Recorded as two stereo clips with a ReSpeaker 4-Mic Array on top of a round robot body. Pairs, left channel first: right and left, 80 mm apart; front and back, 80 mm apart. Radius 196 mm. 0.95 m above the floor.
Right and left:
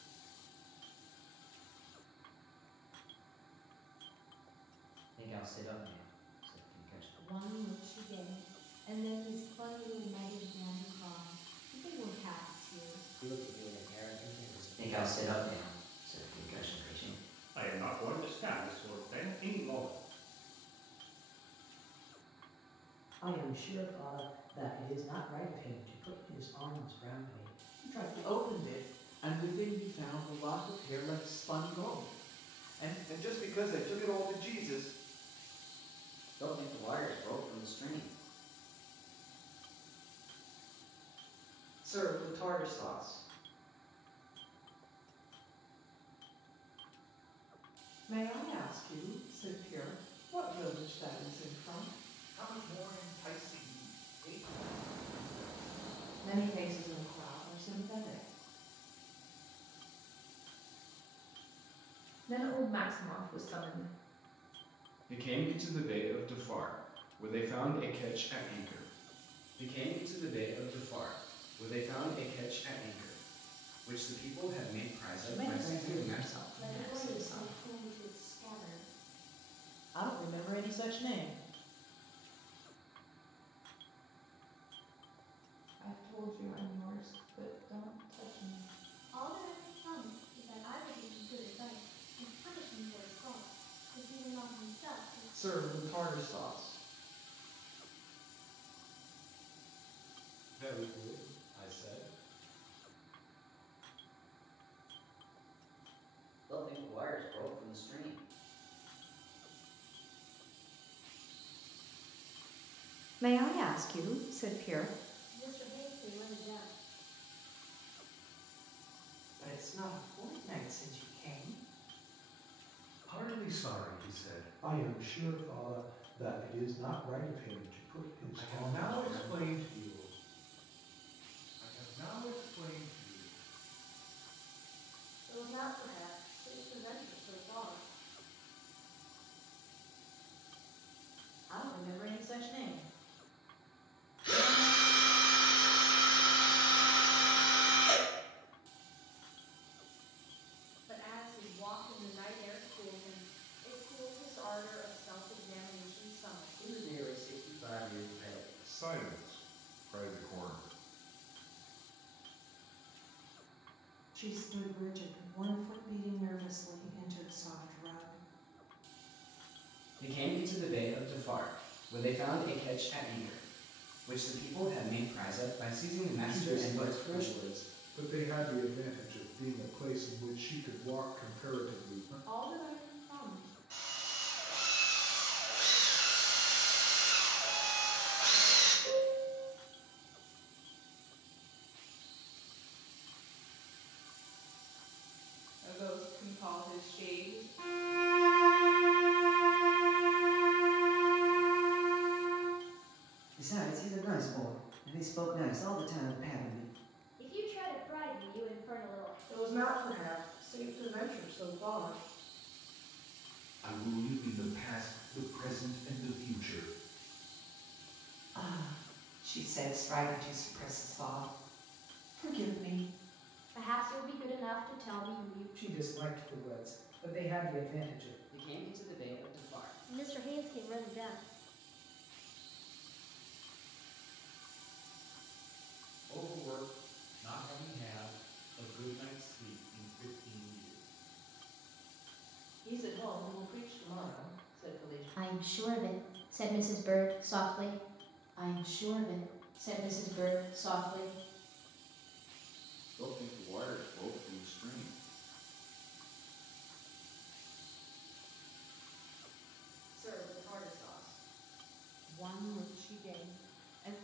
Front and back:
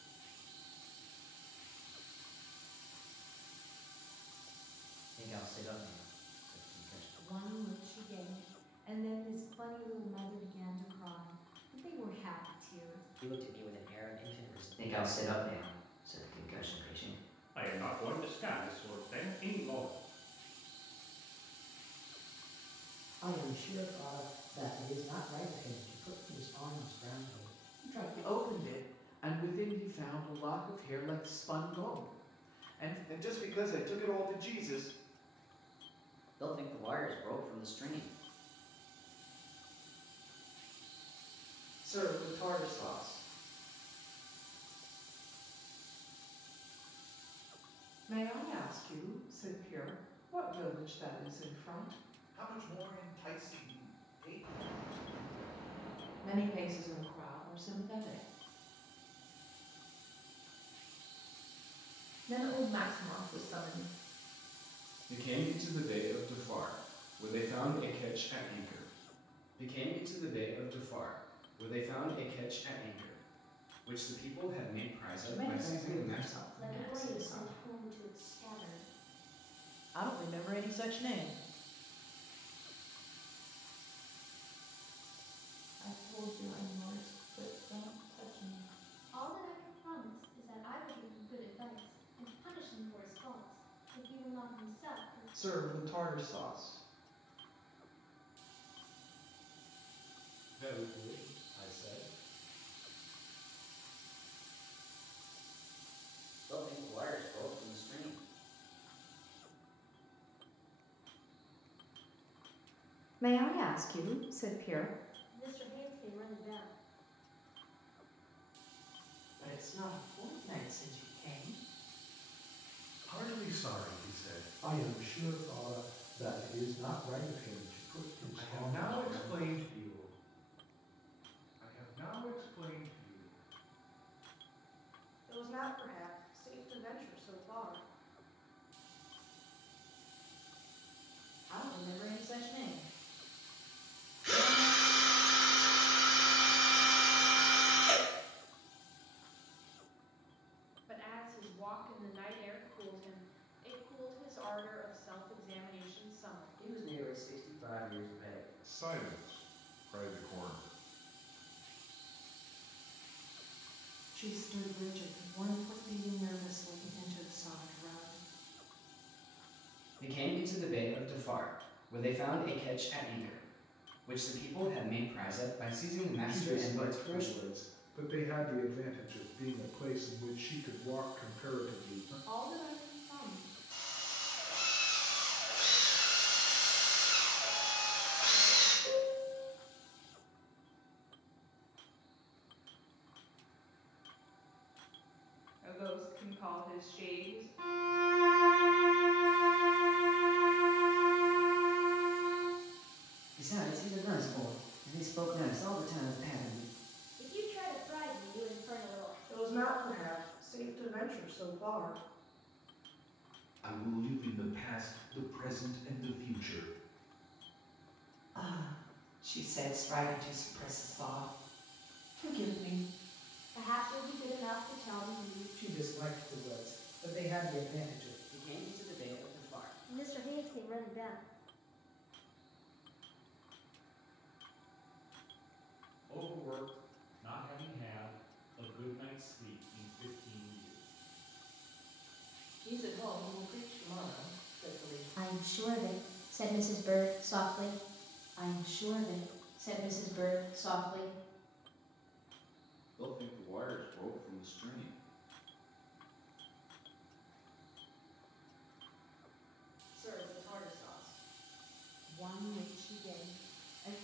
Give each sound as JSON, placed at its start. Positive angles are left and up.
{"t": 5.2, "sound": "a man speaking", "azimuth_deg": 105, "distance_m": 0.7}
{"t": 7.2, "sound": "a woman speaking", "azimuth_deg": 105, "distance_m": 0.7}
{"t": 13.2, "sound": "a man speaking", "azimuth_deg": -70, "distance_m": 0.7}
{"t": 14.8, "sound": "a man speaking", "azimuth_deg": 55, "distance_m": 1.2}
{"t": 17.6, "sound": "a man speaking", "azimuth_deg": 75, "distance_m": 0.7}
{"t": 23.2, "sound": "a man speaking", "azimuth_deg": -140, "distance_m": 1.2}
{"t": 28.1, "sound": "a woman speaking", "azimuth_deg": -60, "distance_m": 0.6}
{"t": 33.1, "sound": "a man speaking", "azimuth_deg": -30, "distance_m": 0.9}
{"t": 36.4, "sound": "a man speaking", "azimuth_deg": -100, "distance_m": 0.7}
{"t": 41.8, "sound": "a woman speaking", "azimuth_deg": -10, "distance_m": 1.3}
{"t": 48.1, "sound": "a woman speaking", "azimuth_deg": -105, "distance_m": 1.1}
{"t": 52.3, "sound": "a man speaking", "azimuth_deg": 65, "distance_m": 1.5}
{"t": 54.4, "sound": "an explosion", "azimuth_deg": 145, "distance_m": 1.2}
{"t": 56.2, "sound": "a woman speaking", "azimuth_deg": 100, "distance_m": 0.9}
{"t": 62.3, "sound": "a woman speaking", "azimuth_deg": -140, "distance_m": 0.7}
{"t": 65.1, "sound": "a man speaking", "azimuth_deg": 165, "distance_m": 0.8}
{"t": 69.6, "sound": "a man speaking", "azimuth_deg": 10, "distance_m": 1.4}
{"t": 75.2, "sound": "a man speaking", "azimuth_deg": 0, "distance_m": 1.0}
{"t": 76.6, "sound": "a woman speaking", "azimuth_deg": 90, "distance_m": 1.1}
{"t": 79.9, "sound": "a man speaking", "azimuth_deg": -75, "distance_m": 0.5}
{"t": 85.8, "sound": "a woman speaking", "azimuth_deg": 85, "distance_m": 0.8}
{"t": 89.1, "sound": "a woman speaking", "azimuth_deg": 65, "distance_m": 1.6}
{"t": 95.3, "sound": "a woman speaking", "azimuth_deg": 150, "distance_m": 0.7}
{"t": 100.6, "sound": "a man speaking", "azimuth_deg": 0, "distance_m": 1.6}
{"t": 106.5, "sound": "a man speaking", "azimuth_deg": 80, "distance_m": 1.2}
{"t": 113.2, "sound": "a woman speaking", "azimuth_deg": 5, "distance_m": 0.6}
{"t": 115.3, "sound": "a woman speaking", "azimuth_deg": -65, "distance_m": 0.7}
{"t": 119.4, "sound": "a woman speaking", "azimuth_deg": 0, "distance_m": 1.3}
{"t": 123.1, "sound": "a man speaking", "azimuth_deg": -60, "distance_m": 0.9}
{"t": 124.6, "sound": "a man speaking", "azimuth_deg": 100, "distance_m": 0.9}
{"t": 128.4, "sound": "a man speaking", "azimuth_deg": 90, "distance_m": 1.2}
{"t": 131.6, "sound": "a man speaking", "azimuth_deg": 50, "distance_m": 1.1}
{"t": 135.3, "sound": "a woman speaking", "azimuth_deg": -85, "distance_m": 0.6}
{"t": 141.5, "sound": "a man speaking", "azimuth_deg": -15, "distance_m": 1.1}
{"t": 144.2, "sound": "a drill", "azimuth_deg": -95, "distance_m": 0.7}
{"t": 150.9, "sound": "a woman speaking", "azimuth_deg": -105, "distance_m": 0.9}
{"t": 156.6, "sound": "a man speaking", "azimuth_deg": 175, "distance_m": 1.5}
{"t": 158.6, "sound": "a man speaking", "azimuth_deg": 130, "distance_m": 0.6}
{"t": 164.2, "sound": "a woman speaking", "azimuth_deg": 100, "distance_m": 0.8}
{"t": 170.0, "sound": "a man speaking", "azimuth_deg": 70, "distance_m": 1.7}
{"t": 176.3, "sound": "a man speaking", "azimuth_deg": 70, "distance_m": 0.6}
{"t": 182.3, "sound": "a woman speaking", "azimuth_deg": 125, "distance_m": 0.9}
{"t": 183.7, "sound": "a drill", "azimuth_deg": -20, "distance_m": 1.0}
{"t": 188.8, "sound": "a piano", "azimuth_deg": -45, "distance_m": 0.7}
{"t": 195.6, "sound": "a woman speaking", "azimuth_deg": 105, "distance_m": 0.7}
{"t": 197.6, "sound": "a violin", "azimuth_deg": -130, "distance_m": 1.3}
{"t": 203.4, "sound": "a man speaking", "azimuth_deg": -145, "distance_m": 1.1}
{"t": 207.2, "sound": "a woman speaking", "azimuth_deg": -125, "distance_m": 0.6}
{"t": 209.3, "sound": "a woman speaking", "azimuth_deg": 60, "distance_m": 1.1}
{"t": 213.6, "sound": "a man speaking", "azimuth_deg": 55, "distance_m": 1.4}
{"t": 218.3, "sound": "a woman speaking", "azimuth_deg": 165, "distance_m": 1.5}
{"t": 223.6, "sound": "a woman speaking", "azimuth_deg": -15, "distance_m": 0.8}
{"t": 225.6, "sound": "a man speaking", "azimuth_deg": 160, "distance_m": 1.5}
{"t": 228.3, "sound": "a man speaking", "azimuth_deg": -60, "distance_m": 0.6}
{"t": 229.9, "sound": "a woman speaking", "azimuth_deg": 10, "distance_m": 0.6}
{"t": 236.1, "sound": "a man speaking", "azimuth_deg": -170, "distance_m": 1.4}
{"t": 242.7, "sound": "a woman speaking", "azimuth_deg": -120, "distance_m": 1.1}
{"t": 245.2, "sound": "a woman speaking", "azimuth_deg": 150, "distance_m": 0.7}
{"t": 248.4, "sound": "a woman speaking", "azimuth_deg": 65, "distance_m": 1.6}
{"t": 253.0, "sound": "a man speaking", "azimuth_deg": 30, "distance_m": 0.9}
{"t": 259.9, "sound": "a woman speaking", "azimuth_deg": 170, "distance_m": 1.3}
{"t": 262.1, "sound": "a woman speaking", "azimuth_deg": 160, "distance_m": 0.6}